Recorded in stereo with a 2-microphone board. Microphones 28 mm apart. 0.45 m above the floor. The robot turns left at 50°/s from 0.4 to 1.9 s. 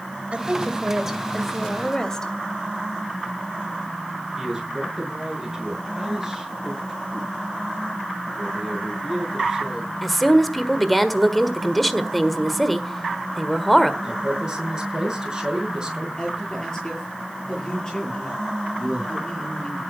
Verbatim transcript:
I thank you for it, and for our arrest. He has brought them all into a palace of truth, where they have revealed themselves. As soon as people began to look into the condition of things in the city, they were horrible. My purpose in this place to show you the strength. I have come to ask if, of you, Cherokee, you will help me in my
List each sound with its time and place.
0.3 s a woman speaking: 130° right, 2.5 m; by 2.3 s 155° left, 2.5 m
4.4 s a man speaking: 15° right (ahead or behind), 9 m
10.0 s a woman speaking: 5° left (ahead or behind), 1.7 m
14.0 s a man speaking: 25° right (ahead or behind), 6.5 m
16.2 s a man speaking: 20° left (ahead or behind), 8 m